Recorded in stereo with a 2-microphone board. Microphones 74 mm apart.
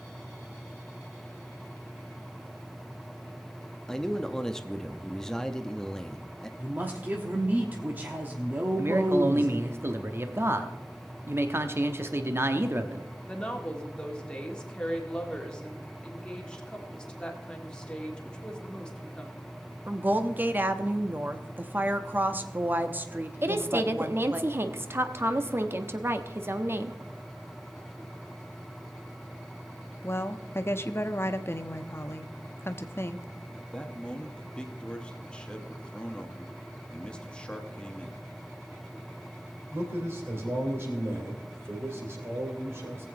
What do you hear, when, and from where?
3.9 s a man speaking: 5° left (ahead or behind), 0.7 m
6.6 s a man speaking: 25° right (ahead or behind), 1.0 m
8.8 s a man speaking: 35° right (ahead or behind), 0.9 m
13.2 s a woman speaking: 10° left (ahead or behind), 1.9 m
19.9 s a woman speaking: 30° right (ahead or behind), 0.6 m
23.4 s a woman speaking: 35° right (ahead or behind), 0.8 m
30.0 s a woman speaking: 35° left (ahead or behind), 0.7 m
33.5 s a man speaking: 10° left (ahead or behind), 1.1 m
39.7 s a man speaking: 35° right (ahead or behind), 2.5 m